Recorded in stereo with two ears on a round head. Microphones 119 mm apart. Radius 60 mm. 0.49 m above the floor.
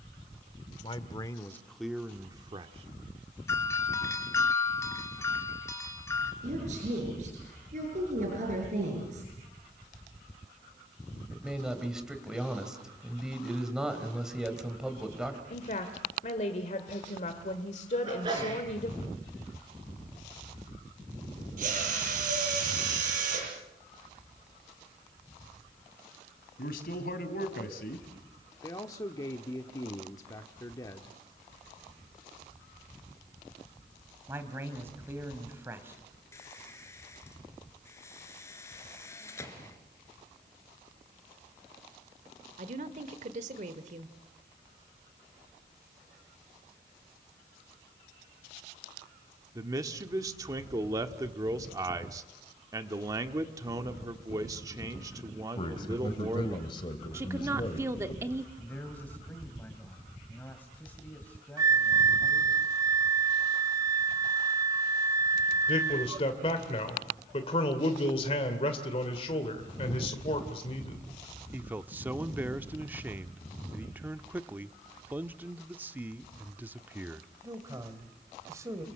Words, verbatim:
My brain was clear and refreshed. You've changed. You're thinking of other things. It may not be strictly honest. Indeed, it is not unless he had some public doctrine. In fact, my lady had picked him up when he stood in sore need of food. You're still hard at work, I see. They also gave the Athenians back their dead. My brain was clear and refreshed. I do not think it could disagree with you. The mischievous twinkle left the girl's eyes, and the languid tone of her voice changed to one a little more loving. She could not feel that any... There was a spring, my God, an elasticity of step and that colored... Dick would have stepped back now, but Colonel Woodville's hand rested on his shoulder, and his support was needed. He felt so embarrassed and ashamed that he turned quickly, plunged into the sea, and disappeared. Do come. Soon it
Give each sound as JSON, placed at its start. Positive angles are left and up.
{"t": 0.8, "sound": "a man speaking", "side_deg": 40, "distance_m": 1.5}
{"t": 3.5, "sound": "a doorbell", "side_deg": 20, "distance_m": 1.9}
{"t": 6.4, "sound": "a woman speaking", "side_deg": -55, "distance_m": 6.5}
{"t": 11.3, "sound": "a man speaking", "side_deg": -5, "distance_m": 2.5}
{"t": 15.5, "sound": "a woman speaking", "side_deg": 55, "distance_m": 1.9}
{"t": 18.0, "sound": "a sneeze", "side_deg": -35, "distance_m": 9.0}
{"t": 21.6, "sound": "a drill", "side_deg": -60, "distance_m": 9.5}
{"t": 26.6, "sound": "a man speaking", "side_deg": 75, "distance_m": 3.0}
{"t": 28.6, "sound": "a man speaking", "side_deg": 25, "distance_m": 1.0}
{"t": 34.3, "sound": "a man speaking", "side_deg": -20, "distance_m": 2.5}
{"t": 36.3, "sound": "a squeak", "side_deg": 20, "distance_m": 2.5}
{"t": 42.6, "sound": "a woman speaking", "side_deg": -55, "distance_m": 1.5}
{"t": 49.5, "sound": "a man speaking", "side_deg": -25, "distance_m": 1.5}
{"t": 55.6, "sound": "a man speaking", "side_deg": 35, "distance_m": 2.0}
{"t": 57.1, "sound": "a woman speaking", "side_deg": -20, "distance_m": 1.1}
{"t": 58.6, "sound": "a man speaking", "side_deg": 15, "distance_m": 2.5}
{"t": 61.6, "sound": "a flute", "side_deg": -30, "distance_m": 1.2}
{"t": 65.7, "sound": "a man speaking", "side_deg": 45, "distance_m": 2.5}
{"t": 71.5, "sound": "a man speaking", "side_deg": -15, "distance_m": 0.7}
{"t": 77.4, "sound": "a man speaking", "side_deg": -25, "distance_m": 2.0}